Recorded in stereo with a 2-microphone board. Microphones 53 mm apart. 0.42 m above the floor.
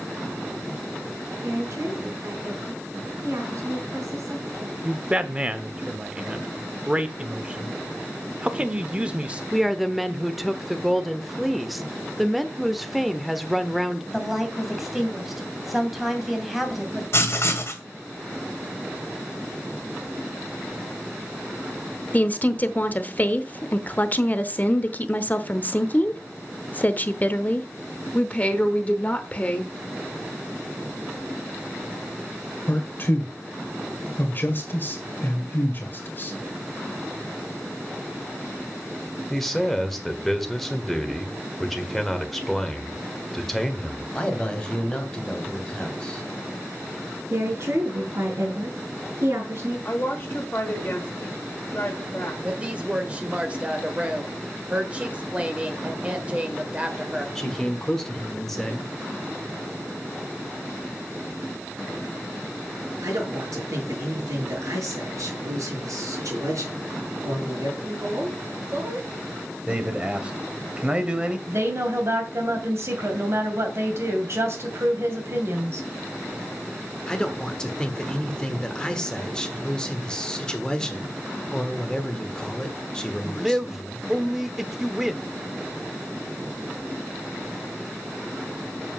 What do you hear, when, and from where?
1.4 s a woman speaking: 65° right (ahead or behind), 4 m
4.8 s a man speaking: 20° right (ahead or behind), 0.8 m
9.5 s a woman speaking: centre (ahead or behind), 0.8 m
14.1 s a woman speaking: 5° right (ahead or behind), 2.5 m
17.1 s writing: 50° left (ahead or behind), 1.9 m
22.1 s a woman speaking: 35° left (ahead or behind), 0.9 m
28.1 s a woman speaking: 25° left (ahead or behind), 1.4 m
32.7 s a man speaking: 40° left (ahead or behind), 1.8 m
39.3 s a man speaking: 5° left (ahead or behind), 1.7 m
44.1 s a man speaking: 20° left (ahead or behind), 2.5 m
47.3 s a woman speaking: 55° right (ahead or behind), 4.5 m
49.9 s a woman speaking: 30° left (ahead or behind), 2 m
52.4 s a woman speaking: 25° right (ahead or behind), 1.2 m
57.4 s a man speaking: 10° left (ahead or behind), 1.3 m
63.0 s a man speaking: 80° right, 5.5 m
67.8 s a woman speaking: 50° right (ahead or behind), 4.5 m
69.7 s a man speaking: 20° right (ahead or behind), 1.6 m
71.5 s a woman speaking: 55° right (ahead or behind), 3 m
77.1 s a man speaking: 15° left (ahead or behind), 1.4 m
83.2 s a man speaking: 5° right (ahead or behind), 0.8 m